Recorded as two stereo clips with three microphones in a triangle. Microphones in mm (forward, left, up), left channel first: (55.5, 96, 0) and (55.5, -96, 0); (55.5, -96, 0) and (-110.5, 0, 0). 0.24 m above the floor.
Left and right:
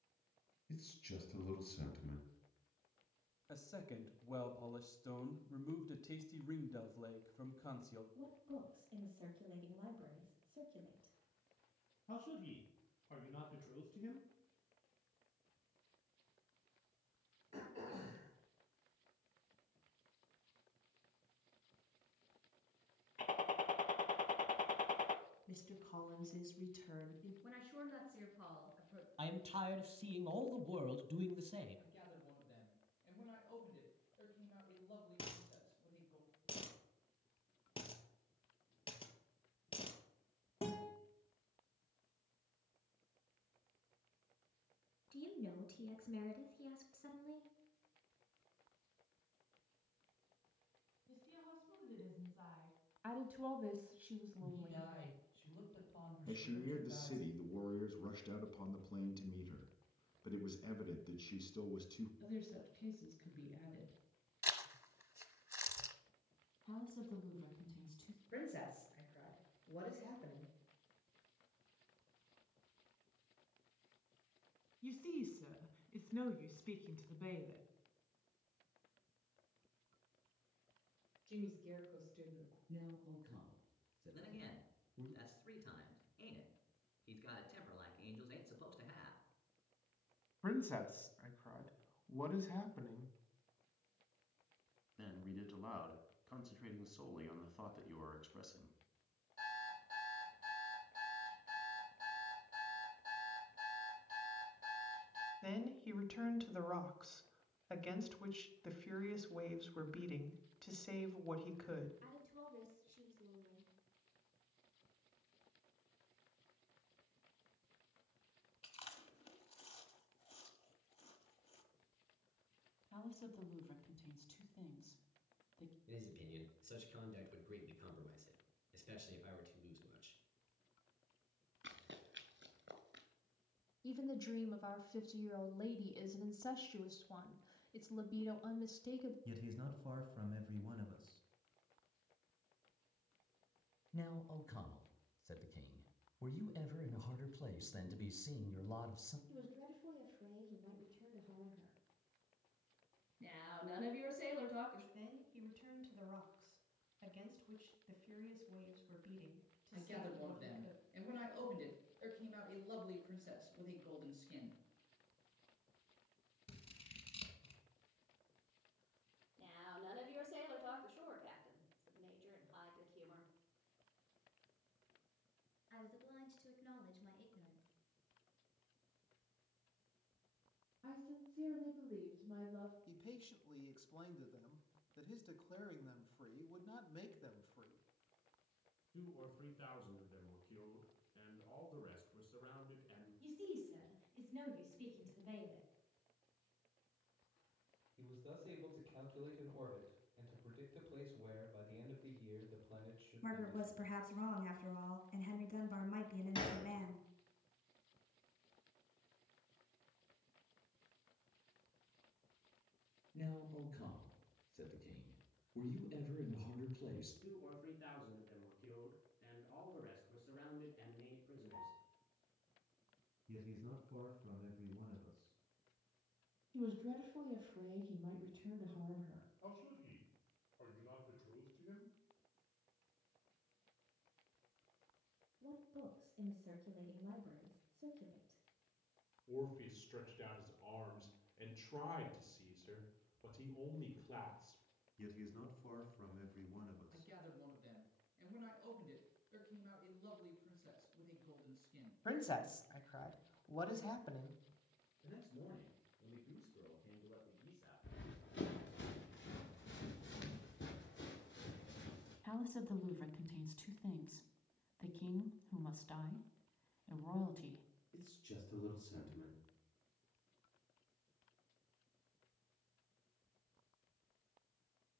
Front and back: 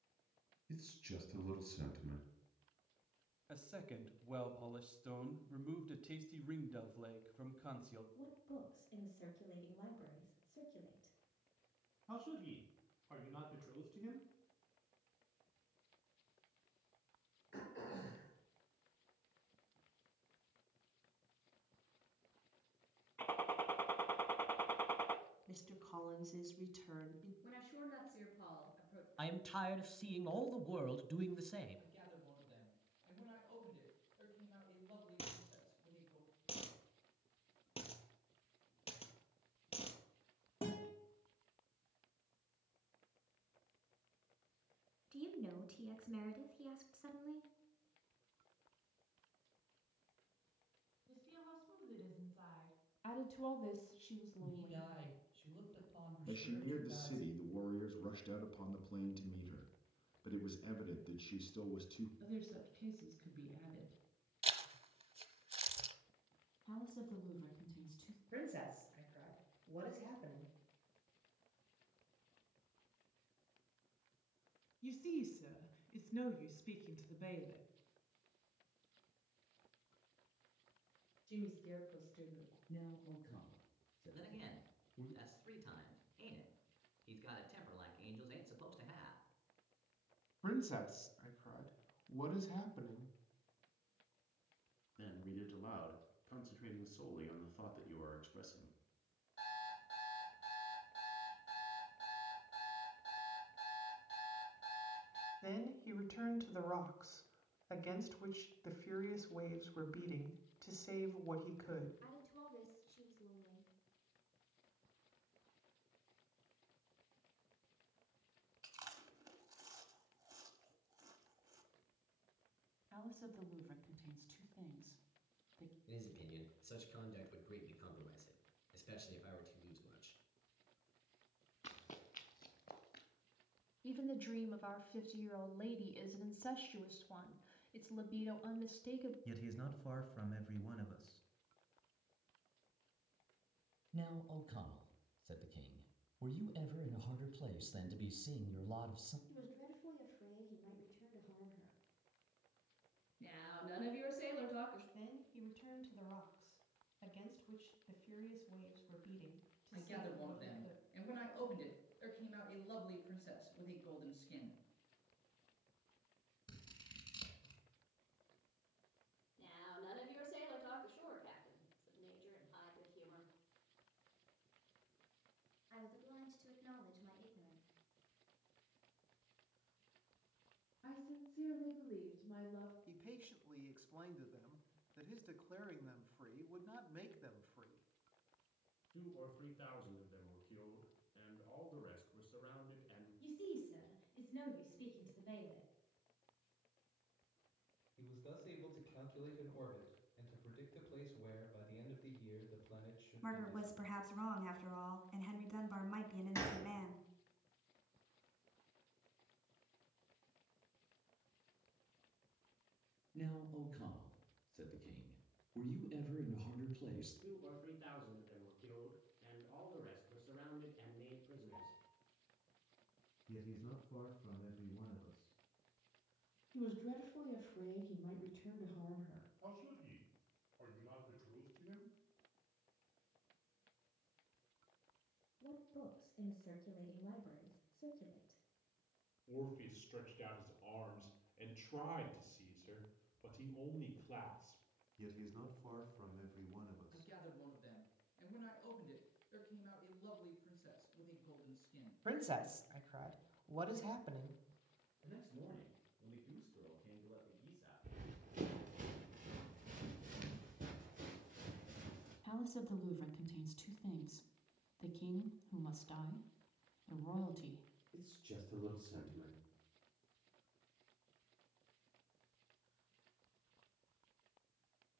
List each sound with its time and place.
0.7 s a man speaking: 120° left, 3.5 m
3.5 s a man speaking: 80° left, 0.9 m
8.2 s a woman speaking: 25° right, 5.5 m
12.1 s a man speaking: 65° left, 2 m
17.5 s throat clearing: 35° right, 5 m
23.2 s a gunshot: 45° left, 0.6 m
25.5 s a woman speaking: 60° left, 2 m
27.4 s a woman speaking: 10° right, 4 m
29.2 s a man speaking: 115° right, 1.1 m
31.8 s a man speaking: 85° left, 6 m
35.2 s a dropped coin: 25° left, 1.2 m
40.6 s a guitar: 30° left, 3.5 m
45.1 s a woman speaking: 65° left, 3 m
51.1 s a woman speaking: 90° left, 6.5 m
53.0 s a woman speaking: 15° right, 1.1 m
54.4 s a woman speaking: 90° left, 6.5 m
56.3 s a man speaking: 25° left, 1.7 m
62.2 s a woman speaking: 120° left, 4.5 m
64.4 s a zipper: 160° right, 0.6 m
66.7 s a woman speaking: 30° left, 2.5 m
68.3 s a man speaking: 105° left, 5.5 m
74.8 s a woman speaking: 10° left, 2 m
81.3 s a woman speaking: 45° right, 4.5 m
82.7 s a man speaking: 60° right, 5 m
84.1 s a man speaking: 100° left, 3 m
90.4 s a man speaking: 15° left, 1.4 m
95.0 s a man speaking: straight ahead, 1.5 m
99.4 s an alarm clock: 45° right, 4.5 m
105.4 s a woman speaking: 5° left, 1.4 m
112.0 s a woman speaking: 45° right, 2 m
118.6 s chewing: 95° left, 1.0 m
122.9 s a woman speaking: 80° left, 1.7 m
125.9 s a man speaking: 45° right, 2.5 m
131.6 s running footsteps: 85° right, 1.2 m; by 133.1 s 65° right, 1.8 m
133.8 s a woman speaking: 40° left, 1.1 m
139.2 s a man speaking: 110° right, 1.5 m
143.9 s a man speaking: 140° left, 1.3 m
149.3 s a woman speaking: 25° right, 4.5 m
153.2 s a woman speaking: 55° right, 5 m
154.9 s a woman speaking: 65° right, 1.7 m
159.7 s a man speaking: 50° right, 4.5 m
166.5 s scissors: 35° left, 1.5 m
169.4 s a woman speaking: 35° right, 6 m
175.7 s a woman speaking: 80° left, 4 m
180.8 s a woman speaking: 25° right, 3.5 m
182.9 s a man speaking: 80° left, 1.1 m
188.9 s a man speaking: 30° left, 3 m
193.2 s a woman speaking: 35° right, 6.5 m
198.0 s a man speaking: 30° right, 6.5 m
203.2 s a woman speaking: 60° left, 3 m
206.3 s a gunshot: 40° left, 1.9 m
213.1 s a man speaking: 55° left, 4 m
217.2 s a man speaking: 90° left, 3.5 m
221.5 s a piano: 25° right, 6.5 m
223.3 s a man speaking: 65° right, 2.5 m
226.5 s a woman speaking: 25° right, 5 m
229.4 s a man speaking: 105° left, 5.5 m
235.4 s a woman speaking: 65° right, 4.5 m
239.3 s a man speaking: 20° left, 3.5 m
245.0 s a man speaking: 90° left, 2.5 m
246.9 s a man speaking: 60° right, 4 m
252.1 s a man speaking: 125° left, 1.0 m
255.0 s a man speaking: 110° left, 2.5 m
257.8 s running footsteps: 105° left, 1.6 m
262.2 s a woman speaking: 10° left, 1.5 m
267.9 s a man speaking: 85° left, 5.5 m